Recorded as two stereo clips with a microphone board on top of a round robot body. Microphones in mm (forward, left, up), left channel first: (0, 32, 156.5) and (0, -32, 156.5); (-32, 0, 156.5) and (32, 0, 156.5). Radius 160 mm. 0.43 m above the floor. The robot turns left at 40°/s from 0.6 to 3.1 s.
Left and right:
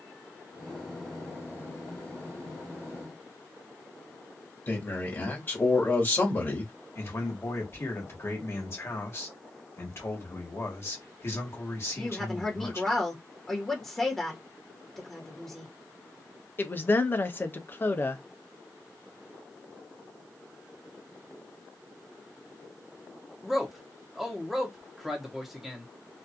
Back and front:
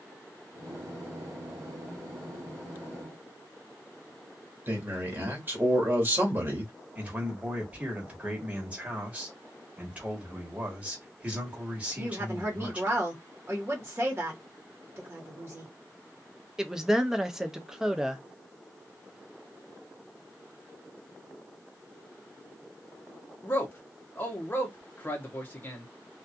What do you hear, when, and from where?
4.7 s a man speaking: 40° left, 1.7 m
7.0 s a man speaking: 65° left, 1.4 m
12.0 s a woman speaking: 10° left, 1.4 m
16.6 s a woman speaking: 75° left, 0.8 m
23.4 s a man speaking: 170° right, 1.0 m